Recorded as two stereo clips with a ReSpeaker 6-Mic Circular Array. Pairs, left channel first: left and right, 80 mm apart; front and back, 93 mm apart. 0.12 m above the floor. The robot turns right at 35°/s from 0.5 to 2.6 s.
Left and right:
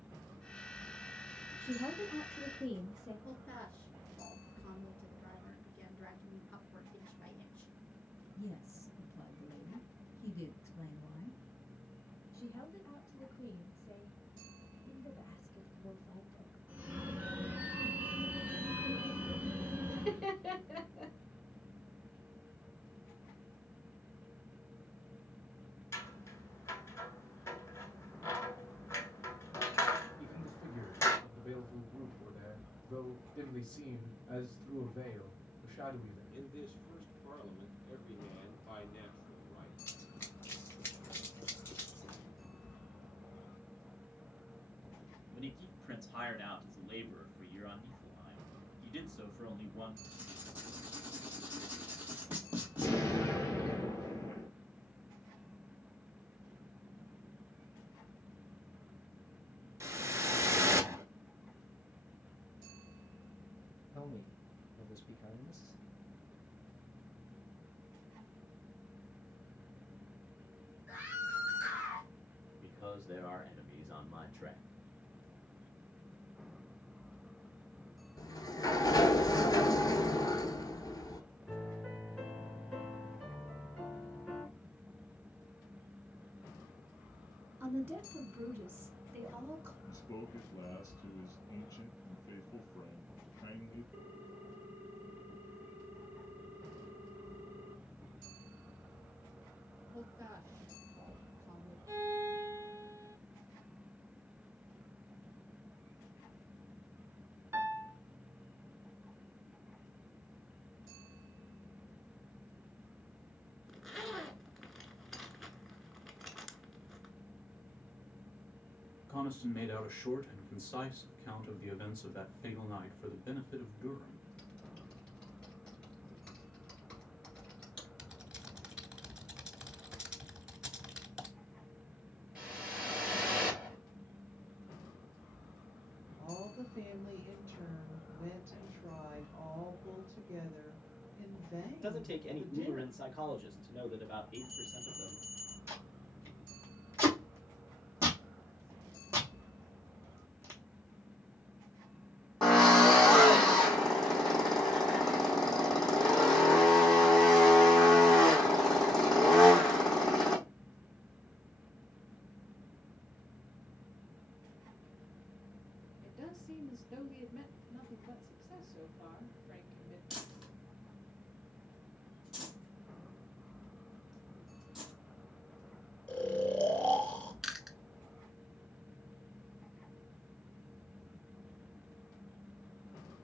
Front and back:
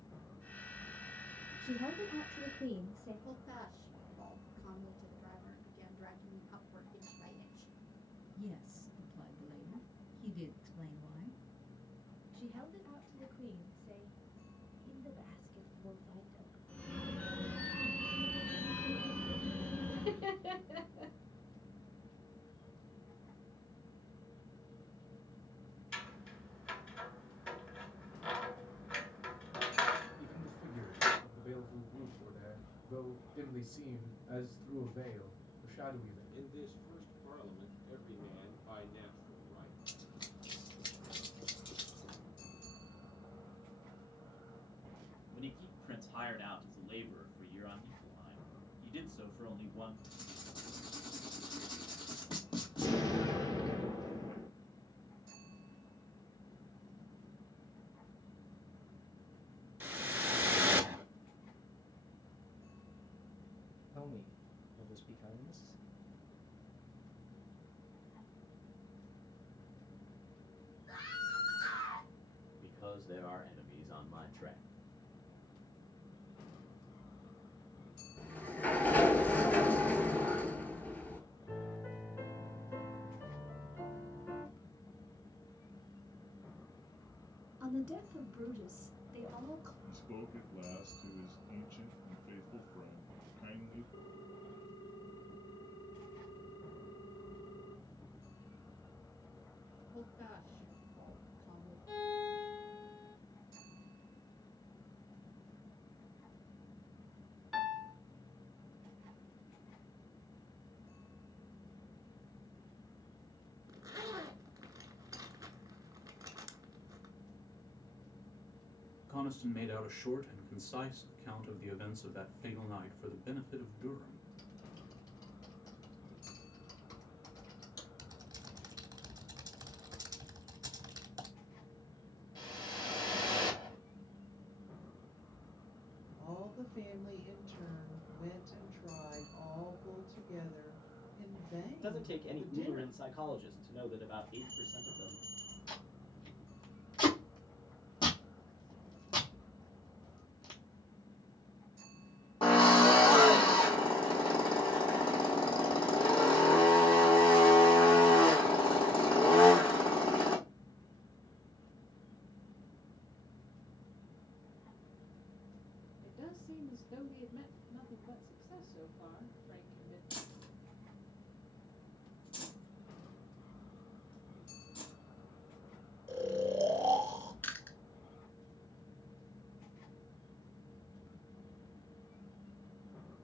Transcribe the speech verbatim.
She held it out to the queen, saying, "Hold fast, while the convoluted driver began dragging me upward inch by inch." "Yes," replied the lady. He did explain why. She held it out to the queen, saying, "In the basket both I took." Even the figures of the baleful group were there, though dimly seen, as through a veil, or shadowy veil. In this first parliament, every man by natural right. When you keep Prince hired out as a laborer for a year on Niflheim, you did so for only one. Tell me, will this be kindness? Because there are enemies on my track. On the death of Brutus, they all he spoke at last to his ancient and faithful friend, kindly. "Hold fast, Paul Conwood." Coniston made out a short and concise account of the events of that fatal night for the benefit of Durham. All the family in turn went and tried, all pulled together, in vain. It doesn't take any uterine psychologist to know that about eighty percent of them though we have met nothing but success so far, Frank admitted.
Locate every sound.
1.6 s a woman speaking: 50° right, 1.9 m; by 3.1 s 15° right, 1.9 m
3.2 s a woman speaking: 25° left, 1.7 m
8.3 s a woman speaking: 80° left, 1.4 m
12.3 s a woman speaking: 75° left, 1.3 m
16.7 s a phone ringing: 55° right, 0.8 m
19.9 s laughter: 5° left, 3 m
25.9 s scissors: 70° left, 1.1 m
30.2 s a man speaking: 5° left, 3 m
36.3 s a man speaking: 20° left, 3 m
39.9 s running footsteps: 30° left, 1.0 m
45.3 s a man speaking: 5° left, 2 m
50.0 s writing: 25° right, 1.8 m
52.8 s an explosion: 40° left, 1.4 m
59.8 s a whoosh: 120° right, 0.7 m
63.9 s a man speaking: 45° left, 3 m
70.9 s a scream: 30° right, 1.8 m
72.6 s a man speaking: 25° right, 1.5 m
78.2 s a sliding door: 70° left, 0.7 m
81.5 s a piano: 5° left, 1.6 m
87.6 s a woman speaking: 125° right, 1.2 m
89.9 s a man speaking: 55° left, 2.5 m
93.9 s a ringtone: 30° right, 1.2 m
99.9 s a woman speaking: 50° right, 1.7 m
101.9 s a violin: 45° right, 0.7 m
107.5 s a piano: 95° right, 0.6 m
113.7 s a zipper: 175° left, 0.6 m
119.1 s a man speaking: 35° left, 2 m
124.3 s typing on a keyboard: 15° left, 1.8 m
128.0 s typing on a keyboard: 165° right, 0.7 m
132.3 s a whoosh: 10° right, 2.5 m
136.2 s a woman speaking: 40° right, 2.0 m
141.8 s a man speaking: 5° left, 3 m
144.3 s a bell: 5° right, 1.5 m
145.7 s tape being pulled: 35° right, 1.6 m
152.4 s a drill: 5° left, 3 m
166.0 s a woman speaking: 5° left, 2.5 m
170.1 s crumpling: 5° right, 2 m
176.1 s snoring: 145° left, 0.8 m
177.4 s chewing: 10° right, 0.6 m